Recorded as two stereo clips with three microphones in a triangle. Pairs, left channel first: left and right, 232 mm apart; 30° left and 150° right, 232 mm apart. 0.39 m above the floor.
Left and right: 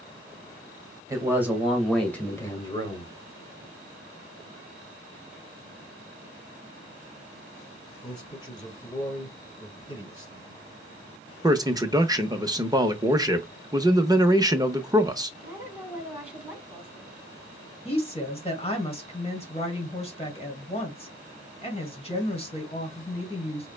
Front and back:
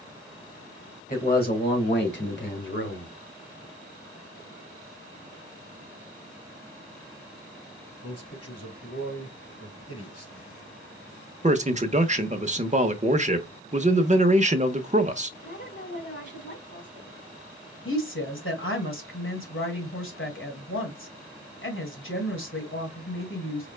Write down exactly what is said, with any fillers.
It was a long way to Madame's room. Those pictures of glory were hideous. First introduction of a symbolic worship was in the veneration of the cross. I don't know whether I should like those. He says that I must commence riding horseback at once, and has generously offered me the use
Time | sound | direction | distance
1.1 | a man speaking | 15° right | 2.0 m
8.0 | a man speaking | 15° left | 3.5 m
11.4 | a man speaking | 150° right | 0.8 m
15.4 | a woman speaking | 5° right | 3.5 m
17.9 | a woman speaking | 30° left | 1.9 m